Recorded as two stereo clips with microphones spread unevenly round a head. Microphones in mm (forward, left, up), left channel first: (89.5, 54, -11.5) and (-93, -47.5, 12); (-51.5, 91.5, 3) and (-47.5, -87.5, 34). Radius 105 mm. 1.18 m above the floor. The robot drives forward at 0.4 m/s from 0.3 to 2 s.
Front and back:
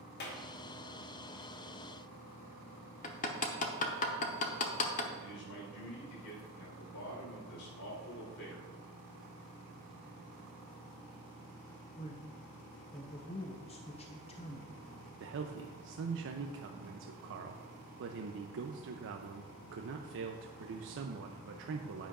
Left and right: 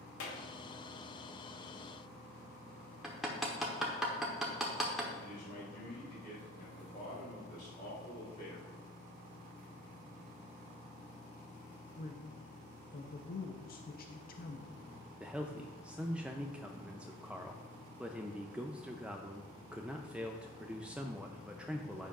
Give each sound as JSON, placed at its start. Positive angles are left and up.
{"t": 0.2, "sound": "a clap", "azimuth_deg": 70, "distance_m": 1.5}
{"t": 3.0, "sound": "hammering", "azimuth_deg": -15, "distance_m": 0.9}
{"t": 5.2, "sound": "a man speaking", "azimuth_deg": 35, "distance_m": 4.0}
{"t": 12.0, "sound": "a man speaking", "azimuth_deg": 80, "distance_m": 0.8}
{"t": 15.2, "sound": "a man speaking", "azimuth_deg": 180, "distance_m": 0.6}